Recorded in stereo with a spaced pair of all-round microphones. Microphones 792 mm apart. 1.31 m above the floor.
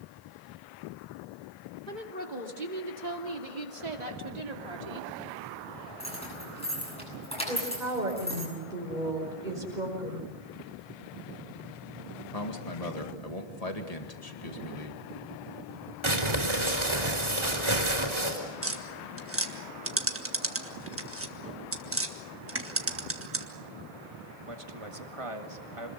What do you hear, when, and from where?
1.9 s a woman speaking: 80° right, 3 m; by 5.1 s 45° right (ahead or behind), 3 m
6.0 s keys jangling: 10° left (ahead or behind), 10 m
7.5 s a woman speaking: 75° right (ahead or behind), 5 m
12.3 s a man speaking: 50° left (ahead or behind), 2 m
16.0 s crumpling: 35° right (ahead or behind), 4 m
18.6 s tapping: 15° right (ahead or behind), 1.5 m
24.5 s a man speaking: 40° right (ahead or behind), 2 m